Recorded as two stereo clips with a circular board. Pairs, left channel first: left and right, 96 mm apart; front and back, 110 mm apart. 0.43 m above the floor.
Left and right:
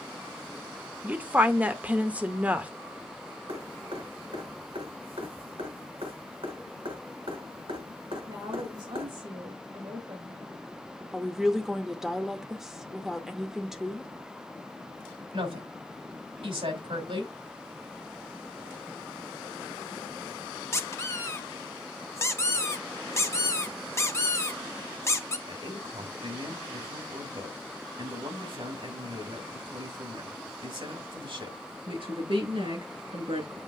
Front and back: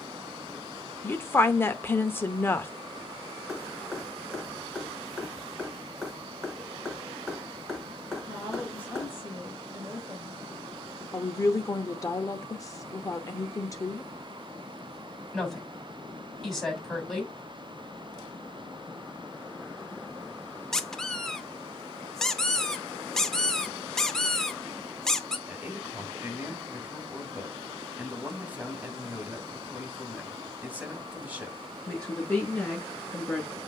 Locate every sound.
1.0 s a woman speaking: 40° right, 0.8 m
3.5 s dripping: 95° right, 5.5 m
8.3 s a woman speaking: 110° right, 2.5 m
11.1 s a woman speaking: 10° right, 0.8 m
15.3 s a woman speaking: 85° right, 3.5 m
20.7 s a squeak: 80° left, 0.8 m
25.5 s a man speaking: 105° right, 2.5 m
31.9 s a woman speaking: 80° right, 5 m